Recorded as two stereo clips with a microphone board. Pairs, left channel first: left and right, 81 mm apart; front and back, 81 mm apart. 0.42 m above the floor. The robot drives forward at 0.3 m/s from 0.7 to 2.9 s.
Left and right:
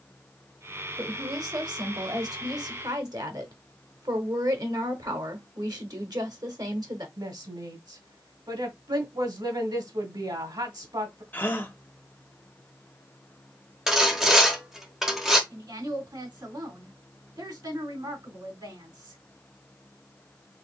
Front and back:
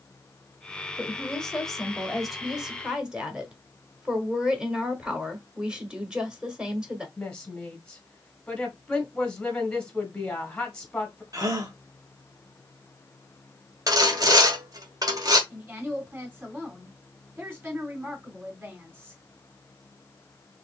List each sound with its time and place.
1.0 s a woman speaking: 75° right, 1.5 m; by 7.1 s 100° right, 1.5 m
7.2 s a woman speaking: 75° right, 1.7 m
11.3 s a gasp: 150° left, 1.1 m
13.9 s sawing: 170° right, 1.1 m
15.5 s a woman speaking: 115° right, 3 m